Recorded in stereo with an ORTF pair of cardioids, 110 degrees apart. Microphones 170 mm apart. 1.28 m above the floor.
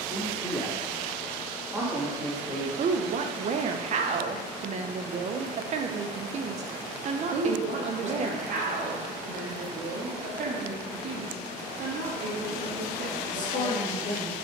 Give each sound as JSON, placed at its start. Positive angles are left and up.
{"t": 0.1, "sound": "a man speaking", "azimuth_deg": 25, "distance_m": 2.5}
{"t": 2.8, "sound": "a woman speaking", "azimuth_deg": -45, "distance_m": 0.9}
{"t": 7.3, "sound": "a woman speaking", "azimuth_deg": -60, "distance_m": 1.8}
{"t": 13.3, "sound": "a woman speaking", "azimuth_deg": 50, "distance_m": 1.7}